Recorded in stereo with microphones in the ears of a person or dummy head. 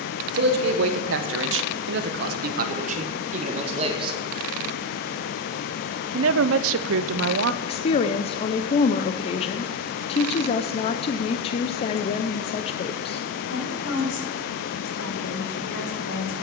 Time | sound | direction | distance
0.3 | a man speaking | 70° right (ahead or behind) | 1.4 m
6.1 | a woman speaking | 85° right | 0.7 m
7.6 | a woman speaking | 40° left (ahead or behind) | 0.6 m
13.5 | a woman speaking | 90° left | 6 m